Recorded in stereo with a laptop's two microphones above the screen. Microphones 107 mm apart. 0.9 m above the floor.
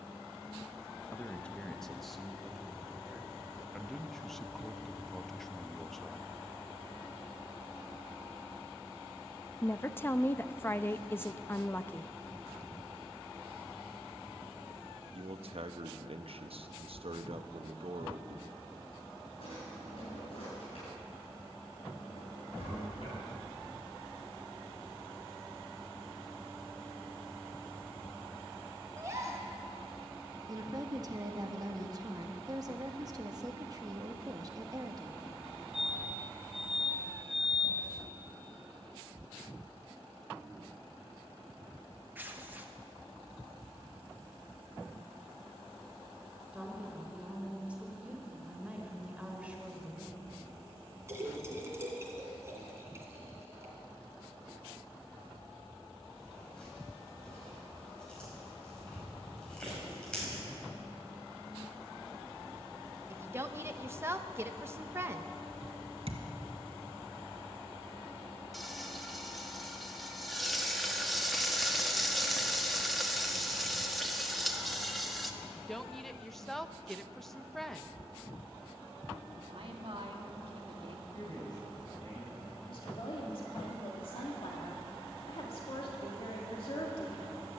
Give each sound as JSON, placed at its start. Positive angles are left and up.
{"t": 1.1, "sound": "a man speaking", "side_deg": 20, "distance_m": 0.7}
{"t": 3.7, "sound": "a man speaking", "side_deg": 5, "distance_m": 0.7}
{"t": 9.6, "sound": "a woman speaking", "side_deg": 20, "distance_m": 0.5}
{"t": 15.1, "sound": "a man speaking", "side_deg": -65, "distance_m": 0.8}
{"t": 19.4, "sound": "a drawer", "side_deg": 65, "distance_m": 7.5}
{"t": 29.0, "sound": "a gasp", "side_deg": -30, "distance_m": 2.0}
{"t": 30.5, "sound": "a woman speaking", "side_deg": -35, "distance_m": 1.1}
{"t": 35.4, "sound": "a fire alarm", "side_deg": 55, "distance_m": 6.5}
{"t": 42.1, "sound": "tearing paper", "side_deg": -20, "distance_m": 0.9}
{"t": 46.5, "sound": "a woman speaking", "side_deg": -10, "distance_m": 3.5}
{"t": 51.1, "sound": "a splash", "side_deg": -25, "distance_m": 2.0}
{"t": 56.2, "sound": "tearing paper", "side_deg": 10, "distance_m": 4.5}
{"t": 63.1, "sound": "a woman speaking", "side_deg": -25, "distance_m": 0.7}
{"t": 66.1, "sound": "a thud", "side_deg": -70, "distance_m": 1.7}
{"t": 68.5, "sound": "frying", "side_deg": 0, "distance_m": 1.5}
{"t": 75.4, "sound": "a woman speaking", "side_deg": 5, "distance_m": 0.7}
{"t": 79.5, "sound": "a woman speaking", "side_deg": -55, "distance_m": 1.7}
{"t": 81.1, "sound": "a man speaking", "side_deg": 40, "distance_m": 5.5}
{"t": 82.7, "sound": "a woman speaking", "side_deg": 55, "distance_m": 1.8}